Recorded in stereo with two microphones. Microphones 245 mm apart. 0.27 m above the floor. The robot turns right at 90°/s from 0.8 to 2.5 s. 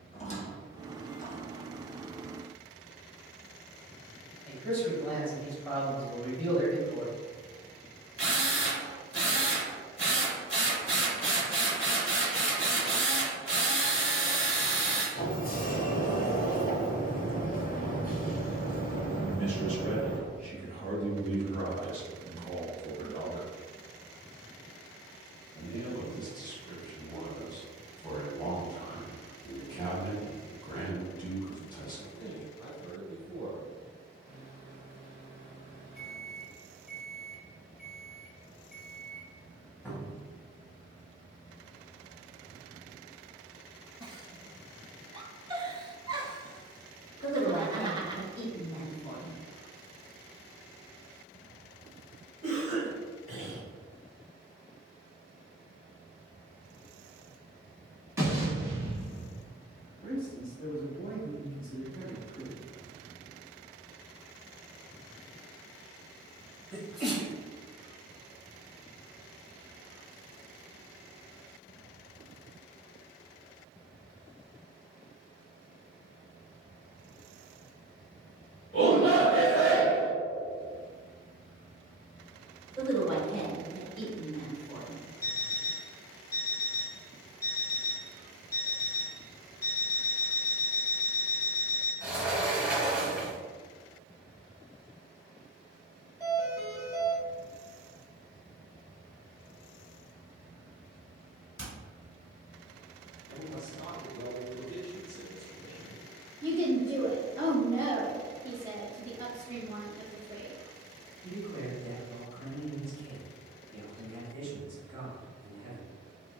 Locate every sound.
0.1 s a squeak: 25° left (ahead or behind), 0.6 m; by 1.7 s 20° left (ahead or behind), 0.6 m
4.5 s a man speaking: 5° left (ahead or behind), 1.6 m
8.2 s a drill: 50° right (ahead or behind), 1.5 m
15.2 s a sliding door: 35° left (ahead or behind), 0.6 m
19.2 s a man speaking: 25° left (ahead or behind), 1.6 m
25.6 s a man speaking: 15° left (ahead or behind), 1.5 m
32.0 s a man speaking: 20° right (ahead or behind), 1.5 m
34.3 s a microwave: 40° left (ahead or behind), 0.9 m
39.9 s a cupboard door: 10° left (ahead or behind), 1.0 m
44.0 s a giggle: 20° right (ahead or behind), 0.6 m
47.2 s a woman speaking: 30° left (ahead or behind), 1.9 m
52.4 s a cough: 30° right (ahead or behind), 1.6 m
58.2 s an explosion: 10° right (ahead or behind), 1.4 m
60.0 s a man speaking: 35° left (ahead or behind), 1.5 m
66.7 s a sneeze: centre (ahead or behind), 1.1 m
78.7 s a shout: 40° left (ahead or behind), 1.7 m
82.8 s a woman speaking: centre (ahead or behind), 1.2 m
85.2 s an alarm clock: 40° left (ahead or behind), 1.6 m
92.0 s a sliding door: 5° right (ahead or behind), 0.7 m
96.2 s a doorbell: 10° left (ahead or behind), 1.4 m
101.6 s hammering: 55° left (ahead or behind), 1.6 m
103.3 s a man speaking: 30° left (ahead or behind), 1.9 m
106.4 s a woman speaking: 10° right (ahead or behind), 0.9 m
111.2 s a man speaking: 20° right (ahead or behind), 1.2 m